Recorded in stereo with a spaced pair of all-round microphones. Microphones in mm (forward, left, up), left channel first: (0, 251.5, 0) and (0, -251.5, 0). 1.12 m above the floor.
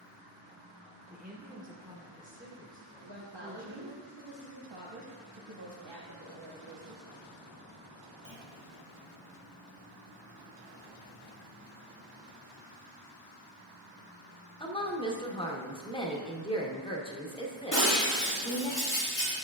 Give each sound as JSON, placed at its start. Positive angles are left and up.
{"t": 1.1, "sound": "a woman speaking", "side_deg": -15, "distance_m": 1.3}
{"t": 3.0, "sound": "a woman speaking", "side_deg": -55, "distance_m": 1.0}
{"t": 8.2, "sound": "a clunk", "side_deg": -35, "distance_m": 2.0}
{"t": 14.6, "sound": "a woman speaking", "side_deg": 10, "distance_m": 1.1}
{"t": 17.7, "sound": "breaking glass", "side_deg": 35, "distance_m": 3.5}